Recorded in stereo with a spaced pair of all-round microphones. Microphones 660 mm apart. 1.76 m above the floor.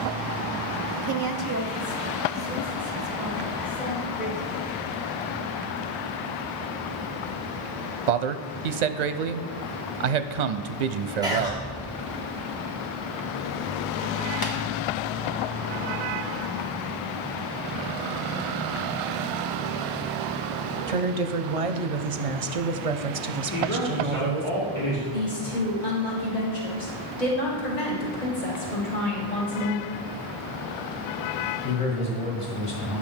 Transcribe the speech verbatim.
Father, he said gravely, I have come to bid you farewell. Turner differed widely with his master with reference to the speech to These two unlucky ventures did not prevent the princess from trying once more. He heard his words from Mister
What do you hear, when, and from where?
1.1 s a woman speaking: 45° right (ahead or behind), 0.6 m; by 4.6 s centre (ahead or behind), 3.5 m
8.1 s a man speaking: 85° right, 0.6 m
11.2 s whispering: 5° right (ahead or behind), 2.0 m
14.4 s tapping: 35° left (ahead or behind), 1.3 m
20.9 s a woman speaking: 60° right (ahead or behind), 0.7 m
23.5 s a man speaking: 25° left (ahead or behind), 3 m
25.1 s a woman speaking: 85° left, 2.5 m
31.6 s a man speaking: 50° left (ahead or behind), 1.8 m